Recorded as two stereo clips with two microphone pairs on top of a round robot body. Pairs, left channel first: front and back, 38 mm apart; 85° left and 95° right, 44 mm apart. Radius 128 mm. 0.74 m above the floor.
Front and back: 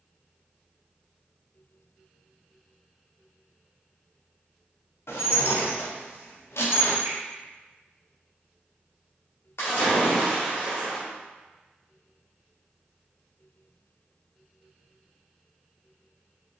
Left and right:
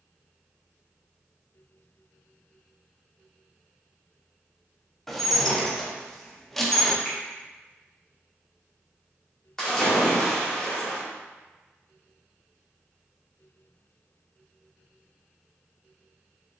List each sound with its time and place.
5.1 s dishes clattering: 5° left, 0.6 m
7.0 s a finger snap: 170° left, 1.5 m
9.6 s a splash: 5° left, 1.6 m